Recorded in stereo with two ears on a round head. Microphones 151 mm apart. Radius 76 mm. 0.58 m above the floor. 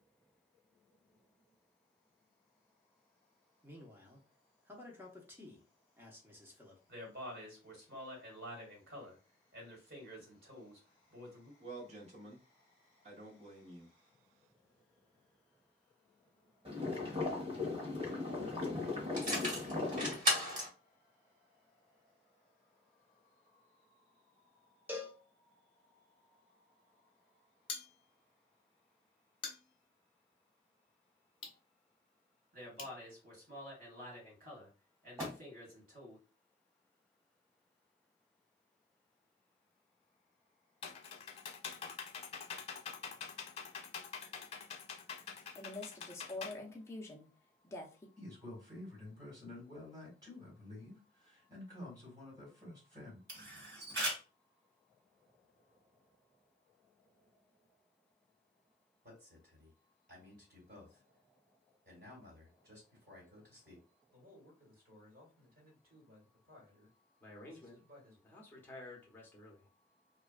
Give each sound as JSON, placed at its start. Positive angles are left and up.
{"t": 3.6, "sound": "a man speaking", "side_deg": -15, "distance_m": 0.9}
{"t": 6.9, "sound": "a man speaking", "side_deg": -65, "distance_m": 1.8}
{"t": 11.6, "sound": "a man speaking", "side_deg": -40, "distance_m": 1.2}
{"t": 16.6, "sound": "boiling", "side_deg": -35, "distance_m": 1.1}
{"t": 19.2, "sound": "keys jangling", "side_deg": -45, "distance_m": 1.1}
{"t": 24.9, "sound": "a cowbell", "side_deg": -10, "distance_m": 0.7}
{"t": 27.7, "sound": "a bell", "side_deg": 35, "distance_m": 0.9}
{"t": 32.5, "sound": "a man speaking", "side_deg": -55, "distance_m": 2.0}
{"t": 35.2, "sound": "a door slam", "side_deg": -20, "distance_m": 1.7}
{"t": 40.8, "sound": "typing on a keyboard", "side_deg": 35, "distance_m": 0.5}
{"t": 45.5, "sound": "a woman speaking", "side_deg": 15, "distance_m": 0.7}
{"t": 48.2, "sound": "a man speaking", "side_deg": -25, "distance_m": 1.7}
{"t": 53.3, "sound": "a camera shutter", "side_deg": -75, "distance_m": 1.4}
{"t": 59.0, "sound": "a man speaking", "side_deg": -65, "distance_m": 1.7}
{"t": 64.1, "sound": "a man speaking", "side_deg": -60, "distance_m": 1.7}
{"t": 67.2, "sound": "a man speaking", "side_deg": 15, "distance_m": 1.0}